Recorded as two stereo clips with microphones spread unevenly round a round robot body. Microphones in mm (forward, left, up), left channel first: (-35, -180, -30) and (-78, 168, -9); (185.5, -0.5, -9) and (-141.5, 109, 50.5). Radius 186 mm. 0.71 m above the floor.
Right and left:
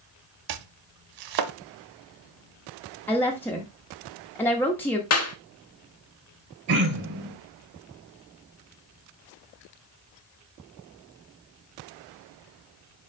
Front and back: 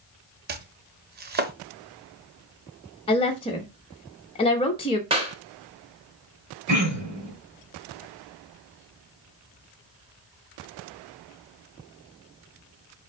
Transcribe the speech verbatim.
I left her, and I wrote to your...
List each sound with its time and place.
0.5 s chopping: 105° left, 0.8 m
3.1 s a woman speaking: 15° right, 1.0 m
5.1 s a clap: 120° right, 1.0 m
6.7 s throat clearing: 125° left, 4 m